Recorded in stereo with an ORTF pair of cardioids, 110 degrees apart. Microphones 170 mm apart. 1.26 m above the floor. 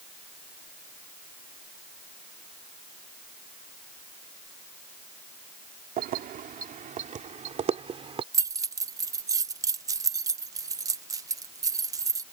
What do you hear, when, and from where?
6.0 s keys jangling: 60° right; by 8.2 s 35° right
8.3 s keys jangling: 20° right